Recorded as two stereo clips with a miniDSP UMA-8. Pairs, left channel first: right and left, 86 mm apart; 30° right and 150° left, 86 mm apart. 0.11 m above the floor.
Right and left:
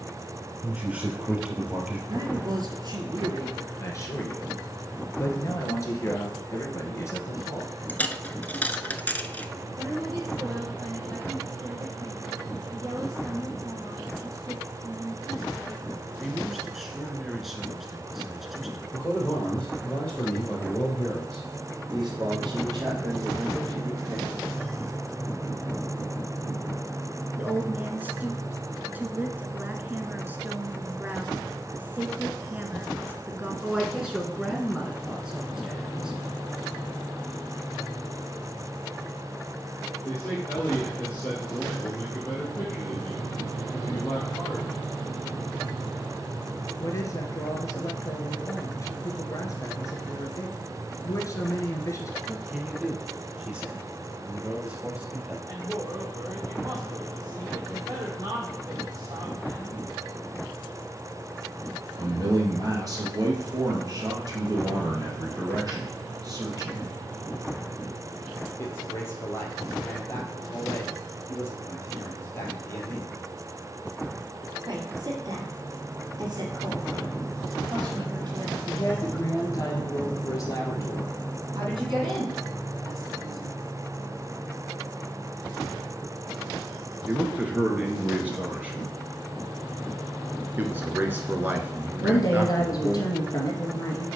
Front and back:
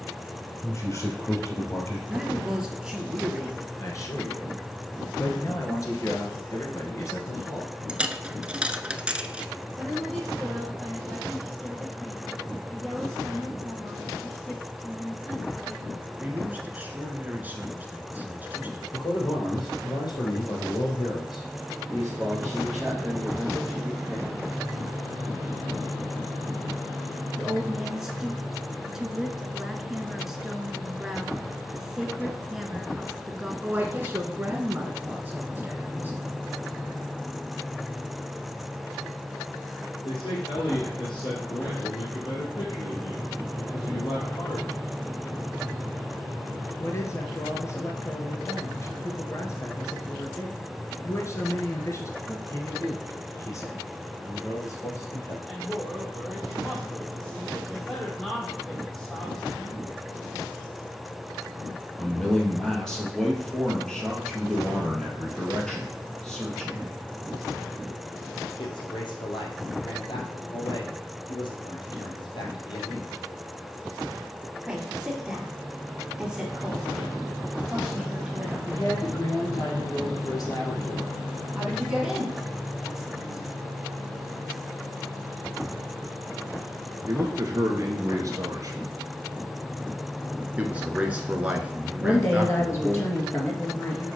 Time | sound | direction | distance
0.6 | a man speaking | 20° left | 2.5 m
2.1 | a man speaking | 75° left | 1.9 m
3.8 | a man speaking | 55° right | 2 m
7.9 | a dropped coin | 145° right | 0.5 m
9.8 | a woman speaking | 50° left | 3.5 m
16.2 | a man speaking | 175° left | 1.3 m
18.9 | a man speaking | 15° right | 3 m
21.9 | a man speaking | 60° left | 2.5 m
27.4 | a woman speaking | 75° left | 1.1 m
33.6 | a woman speaking | 160° left | 1.6 m
40.0 | a man speaking | 25° right | 2.5 m
46.8 | a man speaking | 65° right | 1.5 m
52.3 | a man speaking | 20° left | 2 m
55.5 | a woman speaking | 55° left | 4 m
62.0 | a man speaking | 55° left | 3 m
68.6 | a man speaking | 30° right | 2.5 m
74.7 | a woman speaking | 70° left | 3 m
78.7 | a woman speaking | 55° right | 2.5 m
81.5 | a woman speaking | 70° left | 3.5 m
87.1 | a man speaking | 155° left | 1.6 m
90.6 | a man speaking | 100° left | 1.1 m
92.0 | a woman speaking | 70° right | 2 m